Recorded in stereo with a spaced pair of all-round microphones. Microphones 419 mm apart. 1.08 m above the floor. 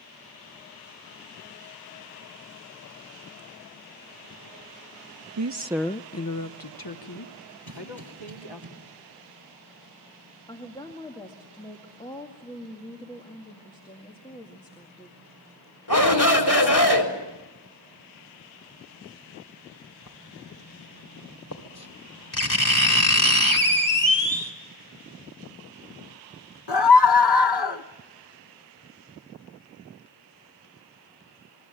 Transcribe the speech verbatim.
Please, sir, interrupted Turkey. I don't think I've... I have done my best to make all three readable and interesting as well as instructive.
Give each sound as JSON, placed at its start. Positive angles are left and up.
{"t": 5.4, "sound": "a woman speaking", "side_deg": -50, "distance_m": 0.6}
{"t": 7.7, "sound": "a cough", "side_deg": -55, "distance_m": 9.0}
{"t": 10.5, "sound": "a woman speaking", "side_deg": 10, "distance_m": 2.0}
{"t": 15.9, "sound": "a shout", "side_deg": 65, "distance_m": 4.0}
{"t": 20.1, "sound": "writing", "side_deg": 45, "distance_m": 2.5}
{"t": 26.7, "sound": "a scream", "side_deg": 65, "distance_m": 1.2}